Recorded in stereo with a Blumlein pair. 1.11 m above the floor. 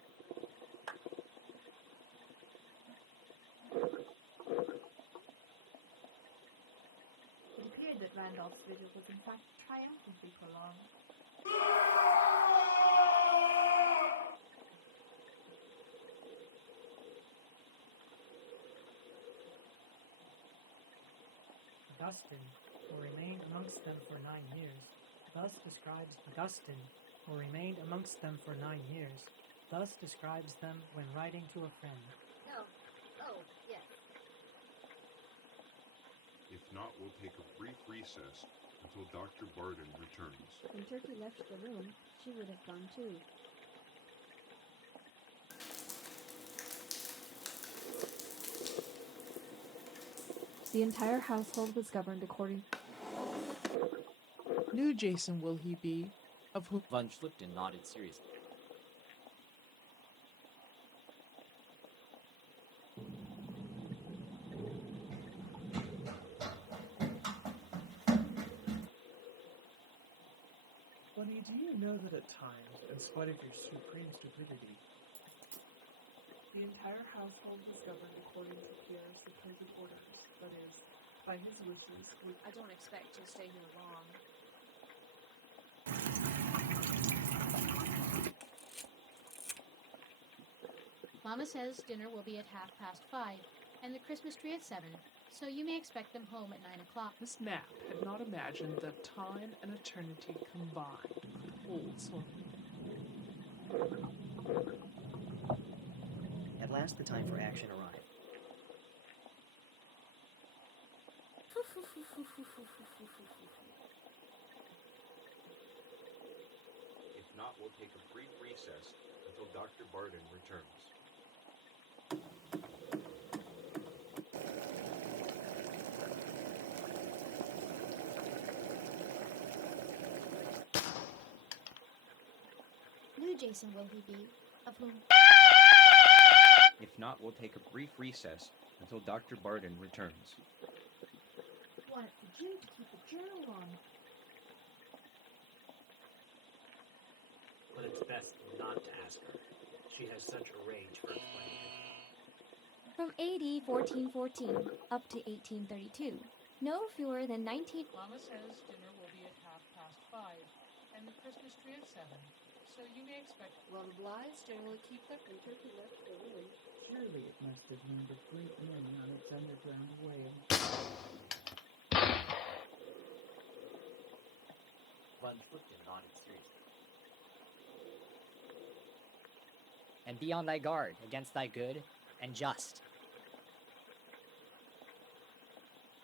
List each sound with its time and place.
0.9 s a clap: 45° right, 3.5 m
7.6 s a woman speaking: 65° right, 1.3 m
11.4 s a scream: 65° left, 0.9 m
21.9 s a man speaking: 65° right, 1.6 m
26.3 s a man speaking: 55° right, 1.1 m
32.4 s a woman speaking: 55° right, 3.5 m
36.5 s a man speaking: 15° left, 2.5 m
40.7 s a woman speaking: 20° right, 1.0 m
45.5 s dripping: 10° left, 0.8 m
50.7 s a woman speaking: 25° right, 0.5 m
52.7 s a drawer: straight ahead, 0.5 m
54.7 s a woman speaking: 5° left, 0.5 m
56.9 s a man speaking: 30° right, 0.9 m
63.0 s breathing: 10° right, 0.6 m
65.1 s running footsteps: 35° right, 3.5 m
71.2 s a woman speaking: 65° right, 1.3 m
75.2 s a dropped coin: 50° right, 2 m
76.5 s a woman speaking: 65° right, 3 m
82.4 s a woman speaking: 25° right, 2.5 m
85.9 s dripping: 60° right, 0.7 m
88.4 s a camera shutter: straight ahead, 2.5 m
91.2 s a woman speaking: 15° right, 1.4 m
97.2 s a woman speaking: 5° left, 1.5 m
101.2 s breathing: 50° right, 3 m
106.6 s a man speaking: 60° right, 0.8 m
111.5 s laughter: 25° left, 1.4 m
117.1 s a man speaking: 40° right, 3.5 m
122.1 s keys jangling: 15° right, 0.6 m
124.3 s boiling: 55° right, 0.6 m
130.7 s a gunshot: 50° left, 0.5 m
133.2 s a woman speaking: 40° right, 1.2 m
135.1 s a scream: 40° left, 0.8 m
136.8 s a man speaking: 5° right, 0.7 m
141.9 s a woman speaking: 45° right, 1.6 m
147.8 s a man speaking: 55° right, 3.5 m
151.1 s a buzzer: 60° right, 1.2 m
153.0 s a woman speaking: 5° left, 1.2 m
157.9 s a woman speaking: 10° left, 3 m
163.7 s a woman speaking: 40° right, 3 m
165.3 s a woman speaking: 45° right, 3 m
166.8 s a woman speaking: 60° right, 1.4 m
170.5 s a gunshot: 30° left, 1.3 m
171.9 s a gunshot: 35° left, 1.2 m
175.2 s a man speaking: 55° right, 3 m
180.1 s a man speaking: 10° right, 0.5 m